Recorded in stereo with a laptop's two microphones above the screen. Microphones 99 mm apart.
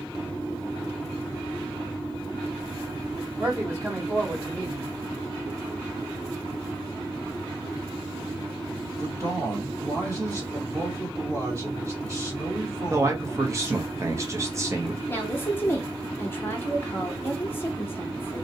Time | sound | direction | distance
3.4 | a man speaking | 40° right (ahead or behind) | 1.4 m
9.0 | a man speaking | 35° right (ahead or behind) | 1.5 m
12.9 | a man speaking | 30° right (ahead or behind) | 0.6 m
15.1 | a woman speaking | 20° left (ahead or behind) | 0.7 m